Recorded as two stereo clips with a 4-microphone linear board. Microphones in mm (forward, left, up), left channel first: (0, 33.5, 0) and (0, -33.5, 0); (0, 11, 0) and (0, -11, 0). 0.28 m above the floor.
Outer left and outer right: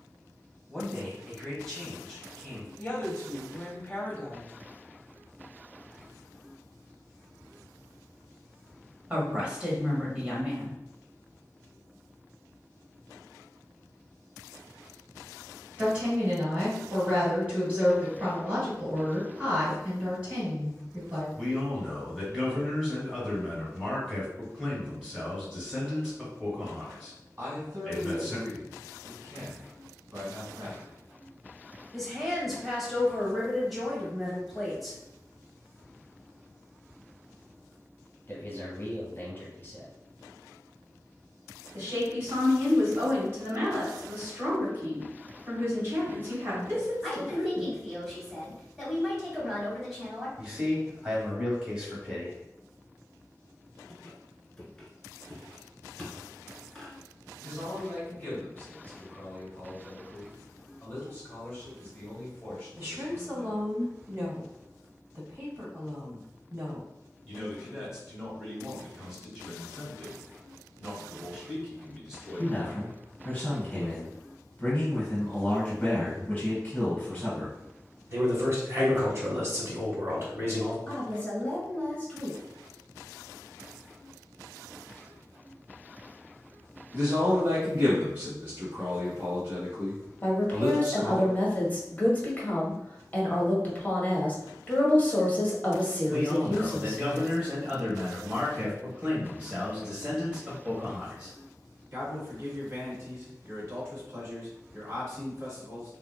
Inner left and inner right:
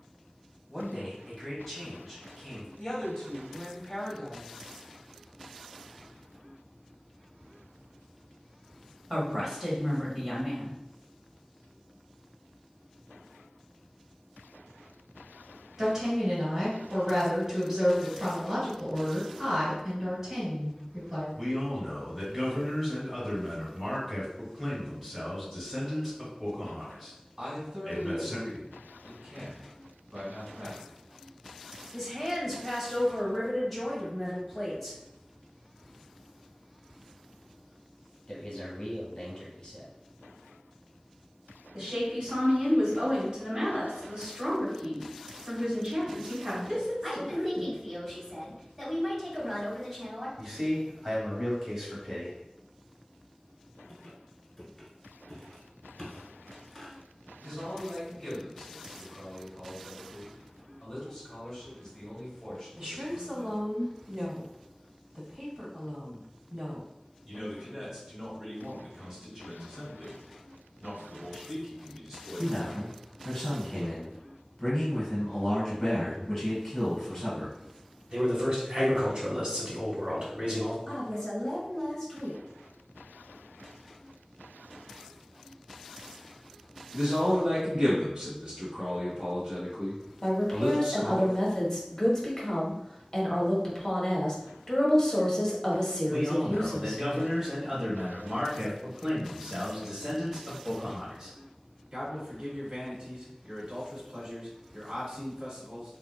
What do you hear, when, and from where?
0.7 s a man speaking: 10° left (ahead or behind), 1.6 m
2.8 s a woman speaking: 15° left (ahead or behind), 1.2 m
9.1 s a woman speaking: 15° right (ahead or behind), 0.9 m
15.8 s a woman speaking: 20° right (ahead or behind), 1.9 m
21.4 s a man speaking: 10° right (ahead or behind), 2.0 m
27.4 s a man speaking: 40° right (ahead or behind), 2.0 m
31.9 s a woman speaking: centre (ahead or behind), 1.1 m
38.3 s a man speaking: 25° left (ahead or behind), 1.7 m
41.7 s a woman speaking: 35° right (ahead or behind), 1.9 m
47.0 s a woman speaking: 5° right (ahead or behind), 1.7 m
50.4 s a man speaking: 10° right (ahead or behind), 1.4 m
53.9 s a squeak: 5° left (ahead or behind), 0.9 m
57.4 s a man speaking: 20° left (ahead or behind), 1.6 m
62.8 s a woman speaking: 35° right (ahead or behind), 1.7 m
67.3 s a man speaking: 10° right (ahead or behind), 1.8 m
72.4 s a man speaking: 20° left (ahead or behind), 1.2 m
78.1 s a man speaking: 40° right (ahead or behind), 1.8 m
80.9 s a woman speaking: 20° left (ahead or behind), 1.6 m
86.9 s a man speaking: 35° right (ahead or behind), 1.1 m
90.2 s a woman speaking: 25° left (ahead or behind), 0.9 m
96.1 s a man speaking: 15° right (ahead or behind), 1.1 m
101.9 s a man speaking: 40° right (ahead or behind), 1.2 m